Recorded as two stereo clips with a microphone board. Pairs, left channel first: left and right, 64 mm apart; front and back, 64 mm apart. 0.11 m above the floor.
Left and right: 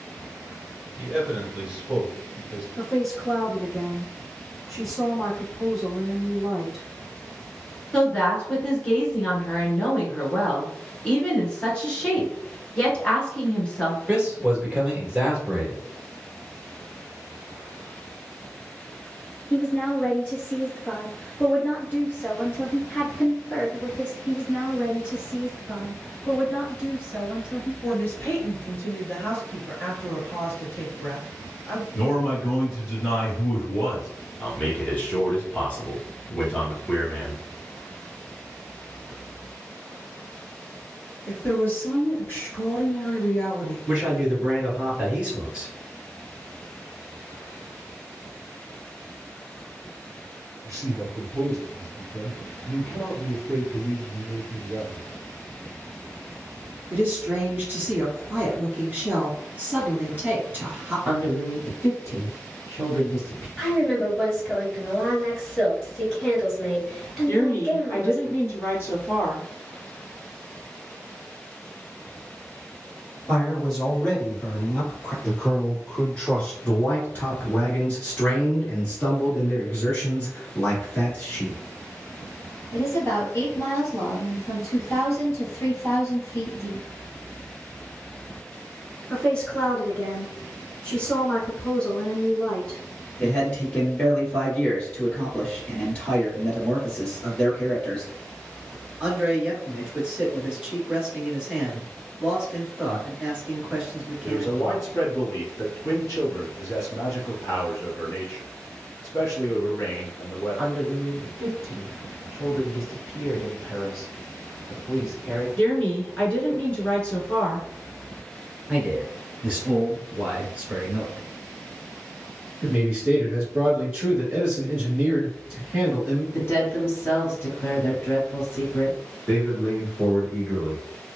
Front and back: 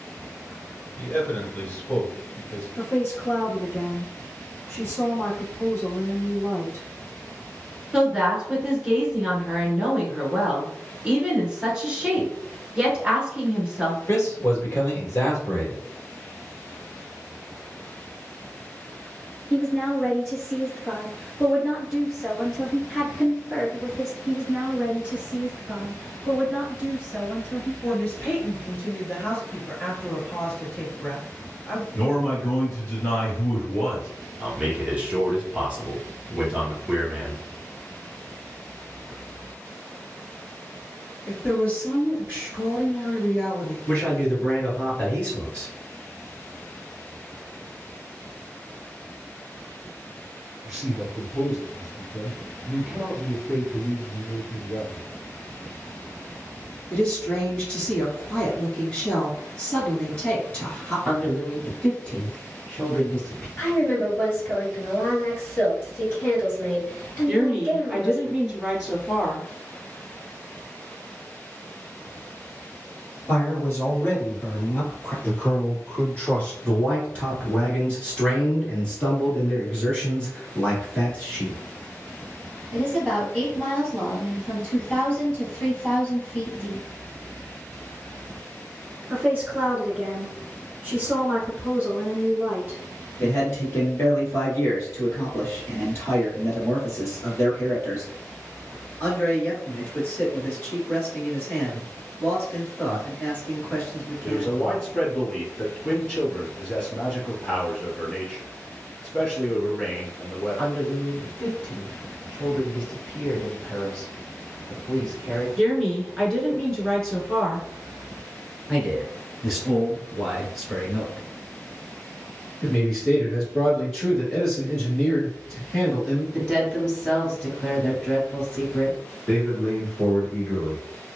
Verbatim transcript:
He evidently spoke because... Her face clouded again. She saw my proposal in a new light. So that with his gazing on her and knowing her well, even in such a shape, yet asking himself... Chris was becoming exasperated. He was now ready to seize the god, but would not do so until he had conferred with his... He was now ready to seize the god, but would not do so until he... Well, Miss Peyton, continued the housekeeper after a pause to take breath. I... Nor am I going to deny who it was. I'll make it as short as possible, went on the queer man. If there was some extraordinary reality... Wish I knew the brand of hop that he smokes. You see that proposal, okay? You cannot be afraid to leave the European realm. It is strange to see a quiet-looking shell suddenly take to hop. Under the age of fifteen, children disappear. I remember once going to Lilac Silk to see candles made. And Dear me, I didn't mean to ride so far. Fire was already burning up. The colonel could trust the white-topped wagons strained and stumbled in their exertions like fat sheep. It is about eight miles long and from two thousand to three thousand feet deep. Her face clouded again. She saw my proposal in a new light. It had taken barely five years to accomplish an entire metamorphosis of their characters. Andrei Yefimych would sit with his cheek resting in his hand, lost in thought and asking questions with There is a widespread belief that twin children possess magical powers over nature, especially over rain and the weather. Under the age of fifteen, children disappeared in Paris. The police carried... Dear me, I didn't mean to ride so far. I did. This old, widespread note. It may be stated as broadly true that Edison engineered to handle them. The dead themselves declare their dreadful secret. David leaned forward eagerly.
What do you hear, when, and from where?
1.0 s a man speaking: 25° right, 1.6 m
2.8 s a woman speaking: straight ahead, 1.1 m
7.9 s a woman speaking: 130° left, 1.1 m
14.1 s a man speaking: 15° right, 1.4 m
19.5 s a woman speaking: 95° left, 1.8 m
24.2 s a woman speaking: 140° right, 1.1 m
27.8 s a woman speaking: 50° left, 1.7 m
31.9 s a man speaking: 5° right, 1.9 m
34.4 s a man speaking: 130° left, 1.3 m
41.3 s a woman speaking: 50° left, 2.0 m
43.9 s a man speaking: 35° right, 1.6 m
50.6 s a man speaking: 90° left, 1.6 m
56.9 s a woman speaking: 55° right, 1.5 m
61.0 s a woman speaking: 70° left, 1.8 m
63.6 s a woman speaking: straight ahead, 1.9 m
67.3 s a woman speaking: 100° left, 1.5 m
73.3 s a man speaking: 15° left, 1.8 m
75.2 s a man speaking: 40° left, 1.8 m
76.6 s a man speaking: 55° left, 1.5 m
82.7 s a woman speaking: 65° left, 1.8 m
89.1 s a woman speaking: 150° left, 1.4 m
93.2 s a man speaking: 25° left, 1.6 m
99.0 s a man speaking: 30° right, 1.3 m
104.2 s a man speaking: 80° left, 1.9 m
110.6 s a woman speaking: 20° right, 1.4 m
115.6 s a woman speaking: 70° left, 1.1 m
118.7 s a man speaking: 100° right, 1.6 m
122.6 s a man speaking: 50° right, 1.3 m
126.3 s a woman speaking: 75° left, 1.9 m
129.3 s a man speaking: 25° left, 1.6 m